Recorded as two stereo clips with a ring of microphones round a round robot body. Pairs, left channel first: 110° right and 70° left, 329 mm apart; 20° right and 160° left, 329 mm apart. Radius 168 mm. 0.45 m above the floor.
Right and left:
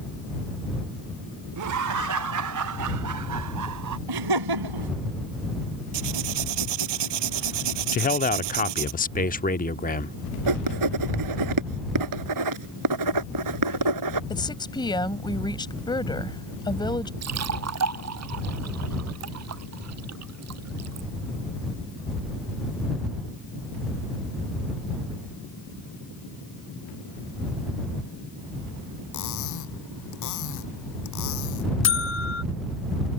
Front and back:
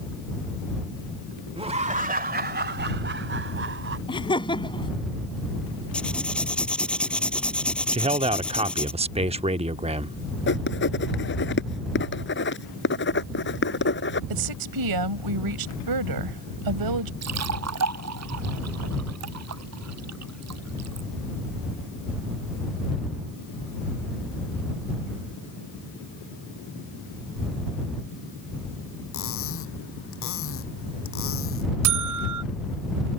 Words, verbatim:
She held out a copy of a space radiogram. At six p m, we reached Burdur, a village.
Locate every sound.
1.6 s laughter: 85° left; by 4.0 s 105° left
4.1 s laughter: 55° left
5.9 s writing: 65° left
7.9 s a man speaking: 150° right
10.5 s writing: 35° left
14.3 s a woman speaking: 170° left
17.2 s a splash: 115° left
29.1 s cutlery clinking: 75° right
31.8 s a buzzer: 165° right